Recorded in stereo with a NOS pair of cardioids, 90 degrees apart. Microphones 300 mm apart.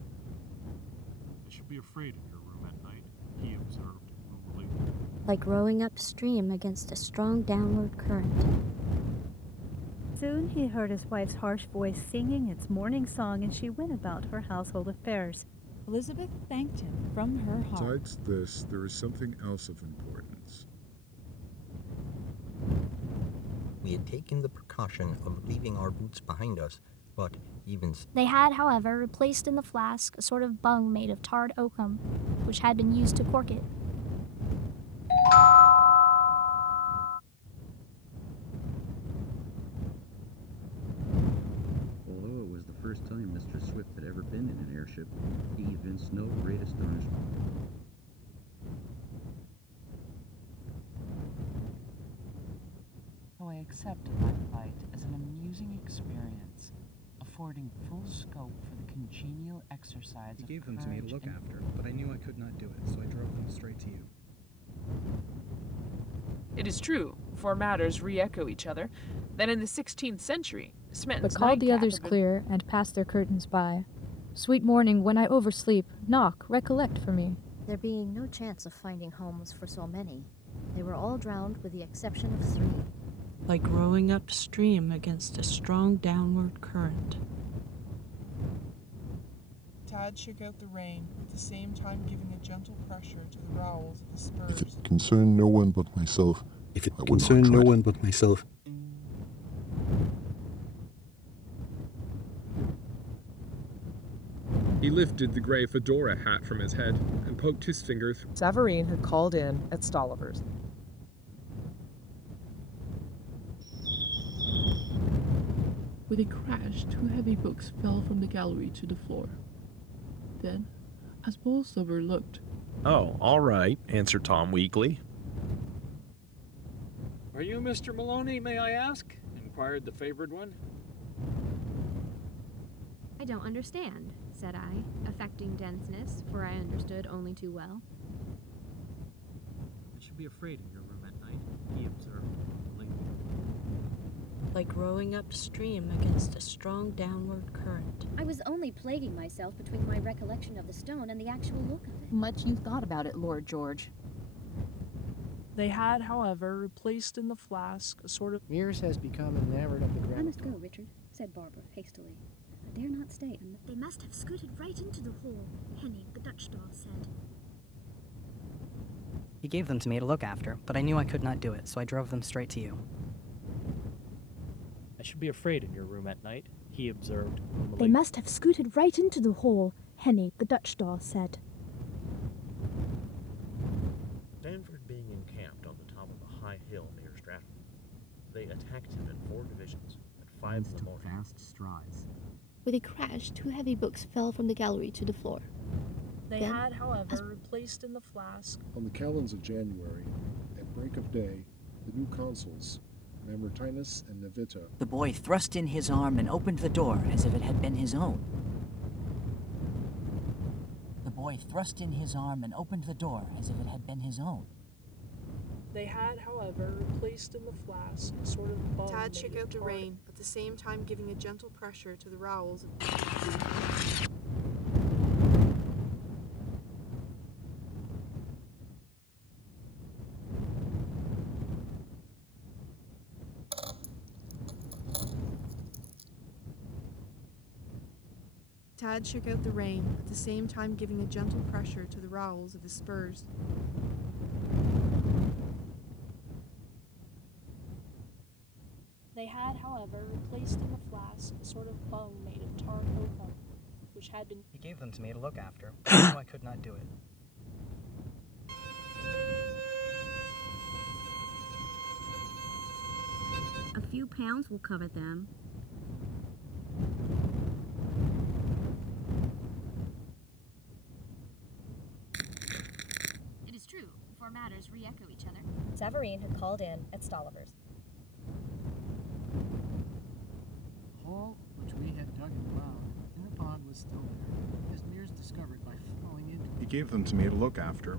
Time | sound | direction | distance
1.4 | a man speaking | 60° right | ?
5.3 | a woman speaking | 10° right | ?
10.2 | a woman speaking | 5° left | ?
15.9 | a woman speaking | 25° left | ?
17.8 | a man speaking | 55° right | ?
23.8 | a man speaking | 65° left | ?
28.1 | a woman speaking | 65° right | ?
35.1 | a chime | 35° left | ?
42.1 | a man speaking | 35° right | ?
53.4 | a woman speaking | 5° right | ?
60.4 | a man speaking | 60° right | ?
66.6 | a woman speaking | straight ahead | ?
71.2 | a woman speaking | 15° left | ?
77.7 | a woman speaking | 10° left | ?
83.5 | a woman speaking | 60° right | ?
89.9 | a woman speaking | 20° left | ?
94.5 | a man speaking | 15° right | ?
96.8 | a man speaking | 35° left | ?
98.7 | a guitar | 70° right | ?
104.8 | a man speaking | 35° right | ?
108.4 | a woman speaking | 15° left | ?
113.6 | a bird | 15° right | ?
116.1 | a woman speaking | 45° right | ?
122.8 | a man speaking | 45° right | ?
127.3 | a man speaking | 35° left | ?
133.2 | a woman speaking | 50° right | ?
140.0 | a man speaking | 40° right | ?
144.5 | a woman speaking | 60° left | ?
148.2 | a woman speaking | 30° right | ?
152.1 | a woman speaking | 10° left | ?
155.6 | a woman speaking | 45° left | ?
158.5 | a man speaking | 65° left | ?
160.2 | a woman speaking | 30° right | ?
163.7 | a woman speaking | 45° right | ?
169.4 | a man speaking | straight ahead | ?
175.0 | a man speaking | 25° left | ?
177.8 | a woman speaking | 35° left | ?
184.4 | a man speaking | 45° left | ?
190.4 | a man speaking | 50° right | ?
192.7 | a woman speaking | 25° left | ?
196.3 | a woman speaking | 45° right | ?
198.8 | a man speaking | 30° right | ?
204.8 | a man speaking | straight ahead | ?
211.1 | a man speaking | 15° right | ?
215.7 | a woman speaking | 30° right | ?
218.9 | a woman speaking | 65° right | ?
222.8 | a whoosh | 60° left | ?
233.5 | a dropped coin | 20° right | ?
238.8 | a woman speaking | 50° left | ?
249.2 | a woman speaking | 20° right | ?
254.5 | a man speaking | 5° left | ?
255.9 | a gasp | 10° left | ?
258.5 | a violin | 60° right | ?
263.7 | a woman speaking | 60° right | ?
272.1 | tearing paper | 40° right | ?
273.5 | a woman speaking | 45° right | ?
275.8 | a woman speaking | 20° left | ?
280.9 | a man speaking | 60° right | ?
286.6 | a man speaking | 45° right | ?